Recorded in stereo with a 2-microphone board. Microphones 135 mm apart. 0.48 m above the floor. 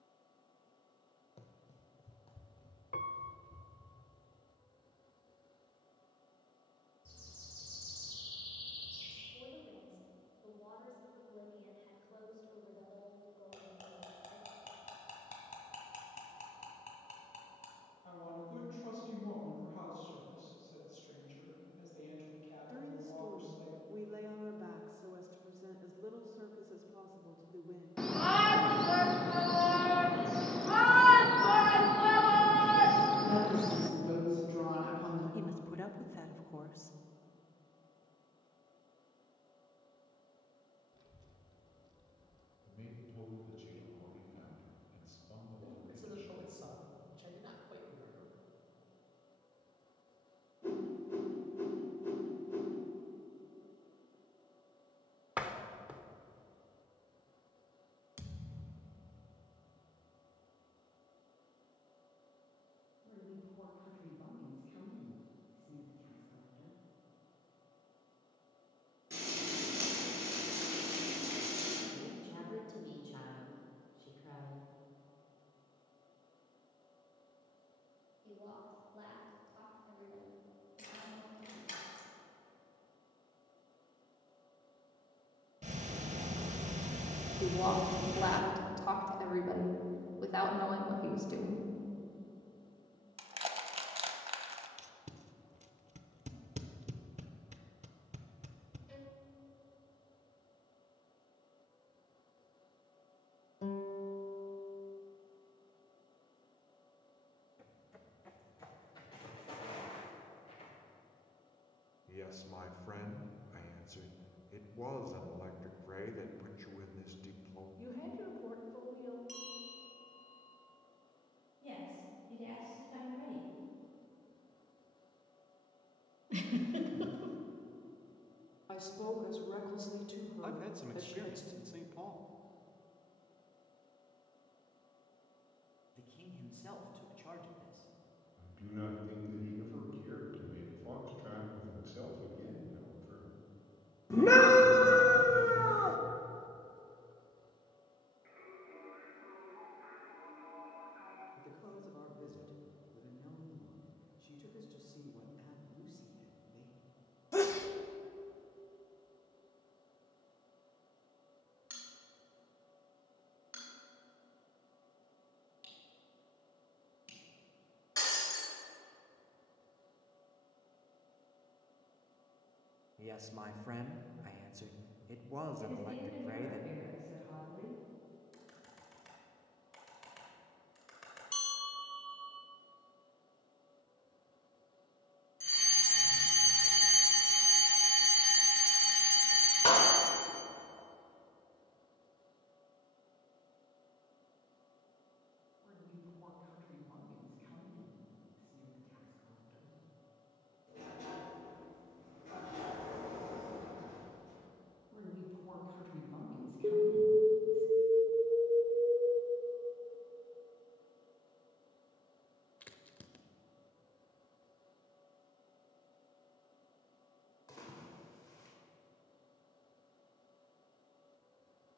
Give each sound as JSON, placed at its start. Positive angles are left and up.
{"t": 1.4, "sound": "running footsteps", "side_deg": 55, "distance_m": 1.0}
{"t": 2.9, "sound": "a piano", "side_deg": 70, "distance_m": 0.5}
{"t": 7.0, "sound": "a bird", "side_deg": -30, "distance_m": 4.0}
{"t": 9.3, "sound": "a woman speaking", "side_deg": 35, "distance_m": 2.0}
{"t": 13.5, "sound": "cutlery clinking", "side_deg": 75, "distance_m": 2.0}
{"t": 18.0, "sound": "a woman speaking", "side_deg": 65, "distance_m": 4.0}
{"t": 22.7, "sound": "a woman speaking", "side_deg": -25, "distance_m": 0.7}
{"t": 28.0, "sound": "a shout", "side_deg": 5, "distance_m": 0.7}
{"t": 33.2, "sound": "a woman speaking", "side_deg": 40, "distance_m": 3.5}
{"t": 35.3, "sound": "a woman speaking", "side_deg": 15, "distance_m": 0.7}
{"t": 40.9, "sound": "a child speaking", "side_deg": -30, "distance_m": 1.0}
{"t": 42.6, "sound": "a man speaking", "side_deg": 60, "distance_m": 2.5}
{"t": 45.6, "sound": "a man speaking", "side_deg": -40, "distance_m": 2.0}
{"t": 50.6, "sound": "a whoosh", "side_deg": 15, "distance_m": 1.5}
{"t": 55.4, "sound": "a door slam", "side_deg": -10, "distance_m": 0.8}
{"t": 58.2, "sound": "a thud", "side_deg": -20, "distance_m": 0.7}
{"t": 63.0, "sound": "a woman speaking", "side_deg": 60, "distance_m": 1.7}
{"t": 69.1, "sound": "frying", "side_deg": -20, "distance_m": 4.0}
{"t": 71.9, "sound": "a woman speaking", "side_deg": 30, "distance_m": 1.6}
{"t": 78.2, "sound": "a woman speaking", "side_deg": -35, "distance_m": 3.0}
{"t": 80.8, "sound": "keys jangling", "side_deg": 80, "distance_m": 2.5}
{"t": 85.6, "sound": "ticking", "side_deg": -60, "distance_m": 0.7}
{"t": 87.4, "sound": "a woman speaking", "side_deg": 30, "distance_m": 1.3}
{"t": 93.2, "sound": "crushing", "side_deg": -45, "distance_m": 0.7}
{"t": 94.8, "sound": "tape being pulled", "side_deg": -60, "distance_m": 0.6}
{"t": 98.9, "sound": "a violin", "side_deg": 5, "distance_m": 1.8}
{"t": 103.6, "sound": "a guitar", "side_deg": 65, "distance_m": 0.5}
{"t": 107.6, "sound": "footsteps", "side_deg": -15, "distance_m": 1.5}
{"t": 112.1, "sound": "a man speaking", "side_deg": 20, "distance_m": 1.0}
{"t": 117.8, "sound": "a woman speaking", "side_deg": 25, "distance_m": 1.6}
{"t": 119.3, "sound": "a bell", "side_deg": 0, "distance_m": 3.0}
{"t": 121.6, "sound": "a woman speaking", "side_deg": 60, "distance_m": 2.5}
{"t": 126.3, "sound": "a giggle", "side_deg": -65, "distance_m": 0.9}
{"t": 128.7, "sound": "a woman speaking", "side_deg": 40, "distance_m": 1.2}
{"t": 130.4, "sound": "a man speaking", "side_deg": -10, "distance_m": 0.8}
{"t": 135.9, "sound": "a man speaking", "side_deg": 10, "distance_m": 1.3}
{"t": 138.4, "sound": "a man speaking", "side_deg": -20, "distance_m": 2.5}
{"t": 144.1, "sound": "a scream", "side_deg": 20, "distance_m": 0.9}
{"t": 148.2, "sound": "singing", "side_deg": -10, "distance_m": 3.0}
{"t": 151.4, "sound": "a woman speaking", "side_deg": 30, "distance_m": 1.5}
{"t": 157.3, "sound": "a sneeze", "side_deg": 20, "distance_m": 0.8}
{"t": 161.7, "sound": "a bell", "side_deg": -15, "distance_m": 2.5}
{"t": 168.0, "sound": "breaking glass", "side_deg": 25, "distance_m": 3.0}
{"t": 173.0, "sound": "a man speaking", "side_deg": -25, "distance_m": 0.7}
{"t": 175.6, "sound": "a woman speaking", "side_deg": -20, "distance_m": 2.5}
{"t": 178.3, "sound": "typing on a keyboard", "side_deg": 0, "distance_m": 2.0}
{"t": 181.3, "sound": "a bell", "side_deg": 10, "distance_m": 2.0}
{"t": 185.4, "sound": "a fire alarm", "side_deg": 20, "distance_m": 3.0}
{"t": 189.7, "sound": "a clap", "side_deg": 45, "distance_m": 1.1}
{"t": 195.6, "sound": "a woman speaking", "side_deg": 10, "distance_m": 3.5}
{"t": 200.7, "sound": "a sliding door", "side_deg": 70, "distance_m": 4.0}
{"t": 204.9, "sound": "a woman speaking", "side_deg": 45, "distance_m": 3.5}
{"t": 206.6, "sound": "an alarm", "side_deg": -30, "distance_m": 1.1}
{"t": 212.6, "sound": "a crack", "side_deg": 10, "distance_m": 0.6}
{"t": 217.5, "sound": "a splash", "side_deg": 30, "distance_m": 1.8}